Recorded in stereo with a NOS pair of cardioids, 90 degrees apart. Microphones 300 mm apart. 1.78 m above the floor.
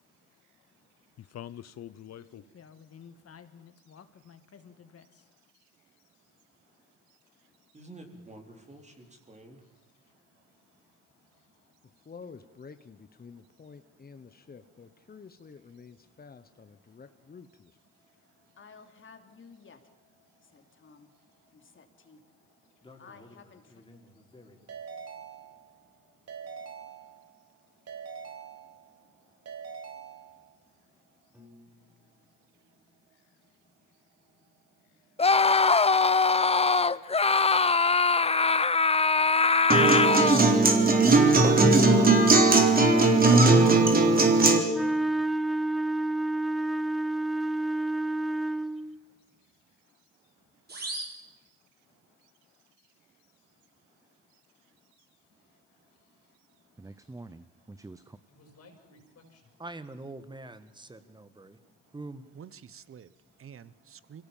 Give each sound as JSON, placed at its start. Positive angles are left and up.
{"t": 1.2, "sound": "a man speaking", "azimuth_deg": 55, "distance_m": 0.5}
{"t": 2.5, "sound": "a woman speaking", "azimuth_deg": 50, "distance_m": 2.0}
{"t": 7.7, "sound": "a man speaking", "azimuth_deg": -25, "distance_m": 4.5}
{"t": 11.8, "sound": "a man speaking", "azimuth_deg": 30, "distance_m": 1.1}
{"t": 18.6, "sound": "a woman speaking", "azimuth_deg": 40, "distance_m": 3.0}
{"t": 22.8, "sound": "a man speaking", "azimuth_deg": 15, "distance_m": 5.0}
{"t": 24.7, "sound": "a ringtone", "azimuth_deg": -60, "distance_m": 4.0}
{"t": 31.3, "sound": "a piano", "azimuth_deg": -5, "distance_m": 4.5}
{"t": 35.2, "sound": "a scream", "azimuth_deg": 20, "distance_m": 0.9}
{"t": 39.7, "sound": "a guitar", "azimuth_deg": -30, "distance_m": 4.0}
{"t": 44.7, "sound": "a flute", "azimuth_deg": 0, "distance_m": 0.6}
{"t": 50.7, "sound": "a siren", "azimuth_deg": -35, "distance_m": 6.5}
{"t": 56.8, "sound": "a man speaking", "azimuth_deg": -10, "distance_m": 0.7}
{"t": 58.3, "sound": "a man speaking", "azimuth_deg": 55, "distance_m": 6.5}
{"t": 59.6, "sound": "a man speaking", "azimuth_deg": -15, "distance_m": 1.8}
{"t": 62.3, "sound": "a man speaking", "azimuth_deg": -45, "distance_m": 1.1}